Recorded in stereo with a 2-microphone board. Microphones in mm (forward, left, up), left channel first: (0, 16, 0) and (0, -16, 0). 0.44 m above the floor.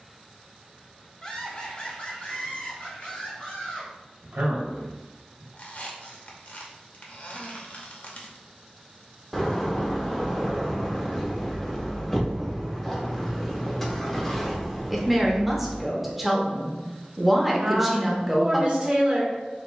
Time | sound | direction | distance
1.2 | laughter | 25° left (ahead or behind) | 0.9 m
4.2 | a man speaking | 60° right (ahead or behind) | 1.8 m
5.5 | a squeak | 55° left (ahead or behind) | 0.7 m
9.3 | a door slam | 10° left (ahead or behind) | 0.6 m
14.9 | a woman speaking | 5° right (ahead or behind) | 0.8 m
17.6 | a woman speaking | 30° right (ahead or behind) | 1.0 m